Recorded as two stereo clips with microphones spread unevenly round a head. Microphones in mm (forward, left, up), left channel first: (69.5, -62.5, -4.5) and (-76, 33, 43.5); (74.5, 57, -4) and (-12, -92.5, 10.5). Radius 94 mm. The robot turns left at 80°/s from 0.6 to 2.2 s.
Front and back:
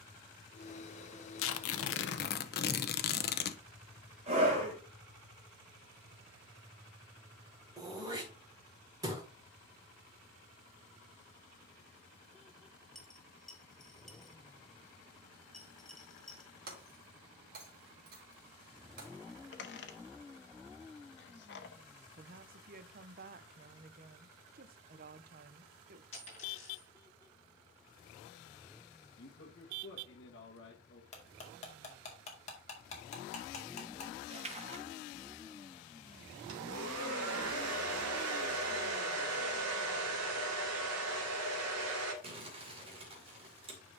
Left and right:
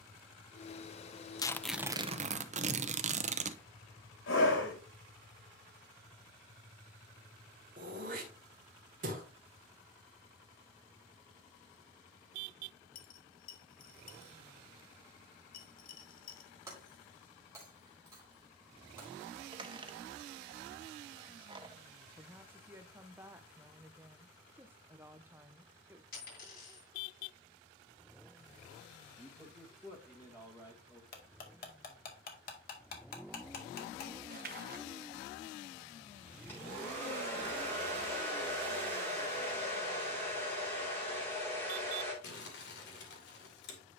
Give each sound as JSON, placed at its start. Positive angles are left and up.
{"t": 1.4, "sound": "tearing paper", "azimuth_deg": -10, "distance_m": 0.7}
{"t": 4.3, "sound": "a scream", "azimuth_deg": 85, "distance_m": 3.5}
{"t": 7.8, "sound": "throat clearing", "azimuth_deg": -155, "distance_m": 2.0}
{"t": 12.9, "sound": "a dropped coin", "azimuth_deg": 70, "distance_m": 1.0}
{"t": 16.7, "sound": "breaking glass", "azimuth_deg": 165, "distance_m": 3.0}
{"t": 19.5, "sound": "a squeak", "azimuth_deg": -65, "distance_m": 1.2}
{"t": 22.2, "sound": "a woman speaking", "azimuth_deg": 165, "distance_m": 0.6}
{"t": 26.1, "sound": "a dropped coin", "azimuth_deg": 25, "distance_m": 6.0}
{"t": 29.2, "sound": "a man speaking", "azimuth_deg": -10, "distance_m": 1.6}
{"t": 31.1, "sound": "cutlery clinking", "azimuth_deg": 25, "distance_m": 2.0}
{"t": 34.3, "sound": "a splash", "azimuth_deg": -165, "distance_m": 1.0}
{"t": 36.5, "sound": "a hair dryer", "azimuth_deg": 140, "distance_m": 2.5}
{"t": 42.2, "sound": "crumpling", "azimuth_deg": 95, "distance_m": 2.0}